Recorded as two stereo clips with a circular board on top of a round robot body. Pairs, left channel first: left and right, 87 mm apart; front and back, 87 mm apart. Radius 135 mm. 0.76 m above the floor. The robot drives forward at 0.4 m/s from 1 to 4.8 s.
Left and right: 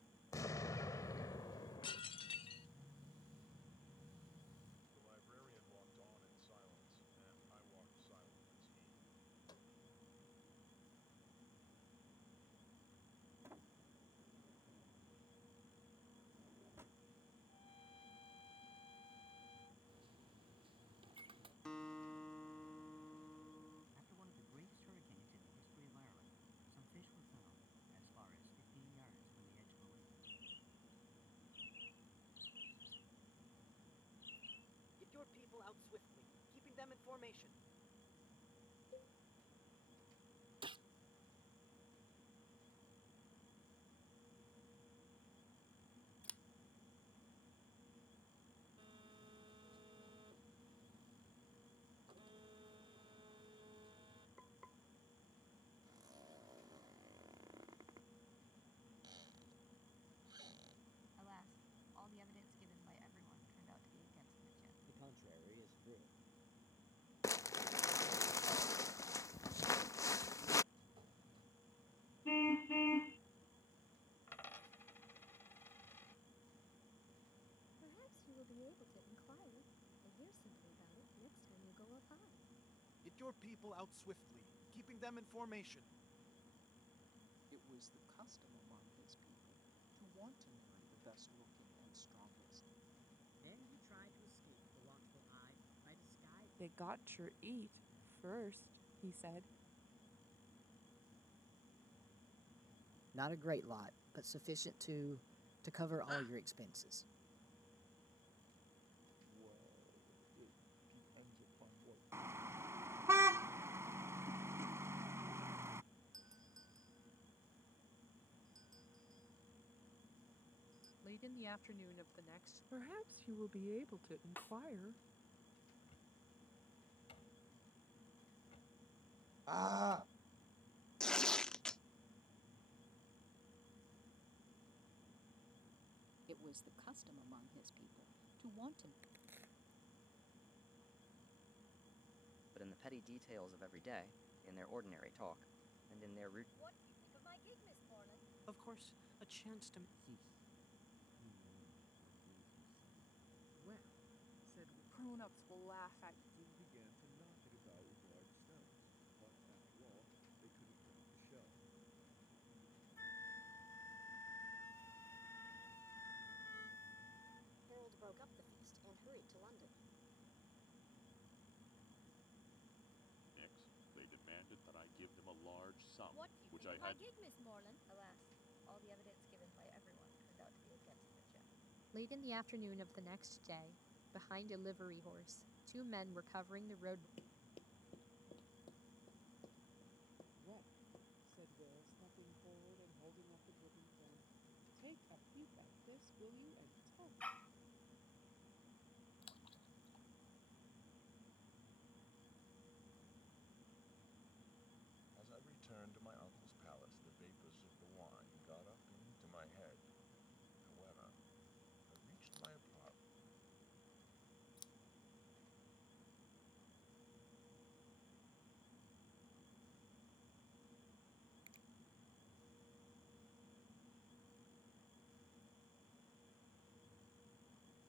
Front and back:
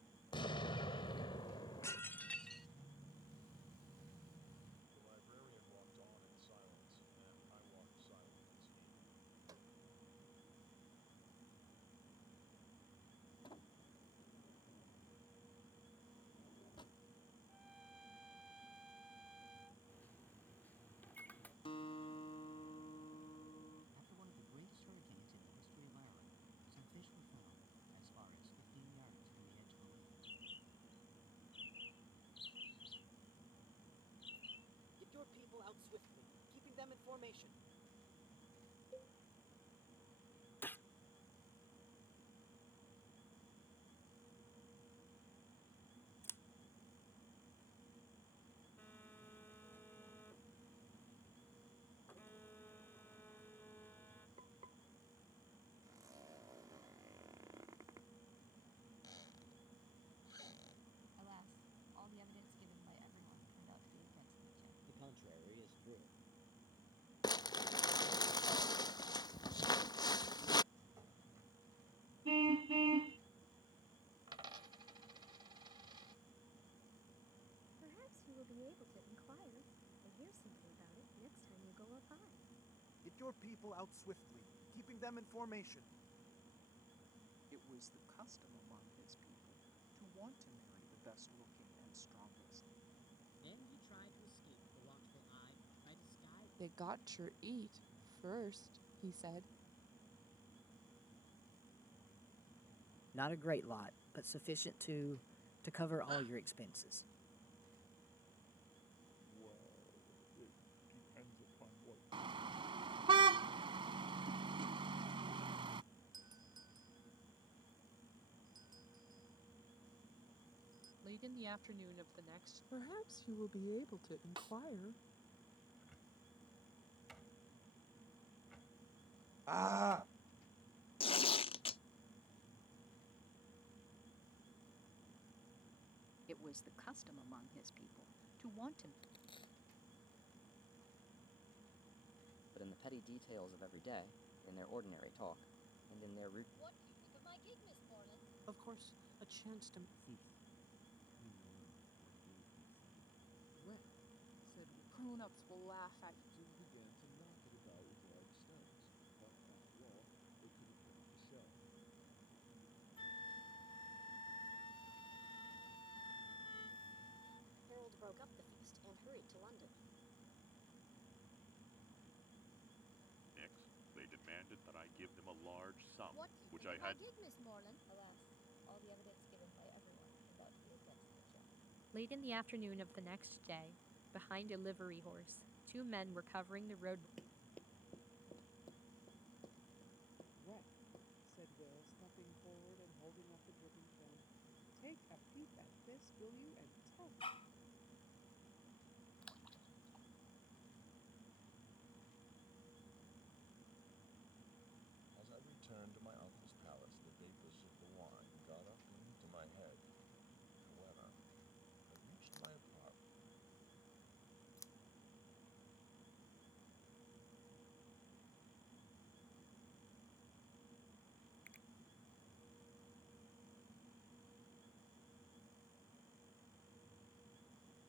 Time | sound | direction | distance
0.3 | an explosion | 35° left | ?
1.8 | dishes clattering | 60° left | ?
5.0 | a man speaking | 170° right | ?
9.5 | a microwave | 135° left | ?
13.4 | a sliding door | 30° right | ?
17.5 | a trumpet | 95° left | ?
19.9 | a microwave | 70° right | ?
21.6 | a guitar | 10° left | ?
23.9 | a man speaking | 160° right | ?
30.2 | a bird | 25° left | ?
35.0 | a man speaking | 165° left | ?
38.9 | a cowbell | 85° left | ?
40.6 | a gunshot | 65° right | ?
46.2 | scissors | 30° left | ?
48.8 | a phone buzzing | 65° right | ?
54.4 | frying | straight behind | ?
55.8 | a zipper | 135° right | ?
59.0 | a squeak | 45° right | ?
61.2 | a woman speaking | 170° right | ?
64.9 | a man speaking | 140° right | ?
67.2 | crumpling | 35° left | ?
70.7 | a drawer | 120° right | ?
72.2 | a car horn | 155° left | ?
74.3 | a dropped coin | 150° left | ?
77.8 | a woman speaking | 130° left | ?
83.0 | a man speaking | 5° left | ?
87.5 | a woman speaking | 130° right | ?
93.4 | a man speaking | 35° right | ?
96.6 | a woman speaking | 150° right | ?
103.1 | a man speaking | 55° right | ?
106.1 | a shout | straight behind | ?
109.2 | a man speaking | 60° right | ?
112.1 | a car horn | 155° right | ?
116.1 | a doorbell | 140° right | ?
121.0 | a woman speaking | 145° left | ?
122.7 | a woman speaking | 20° right | ?
124.4 | a snare drum | 160° left | ?
125.8 | a cupboard door | 90° left | ?
129.5 | a scream | 130° right | ?
131.0 | tearing paper | 5° left | ?
136.3 | a woman speaking | 80° right | ?
139.0 | a crack | 25° right | ?
142.6 | a man speaking | 5° right | ?
146.6 | a woman speaking | 25° left | ?
148.5 | a man speaking | straight behind | ?
150.0 | a man speaking | 65° right | ?
153.6 | a woman speaking | 30° right | ?
154.9 | a woman speaking | 35° left | ?
156.3 | a man speaking | 25° right | ?
163.0 | a flute | 25° left | ?
167.7 | a woman speaking | 140° right | ?
173.3 | a man speaking | 110° left | ?
176.1 | a woman speaking | 25° left | ?
177.9 | a woman speaking | 5° left | ?
181.9 | a woman speaking | 120° right | ?
187.2 | running footsteps | 90° left | ?
190.4 | a woman speaking | 55° right | ?
197.2 | a dog barking | 15° left | ?
199.2 | a splash | 80° left | ?
205.2 | a man speaking | 170° left | ?
211.9 | a pop | 55° right | ?
214.6 | scissors | 55° left | ?
221.5 | a finger snap | 70° right | ?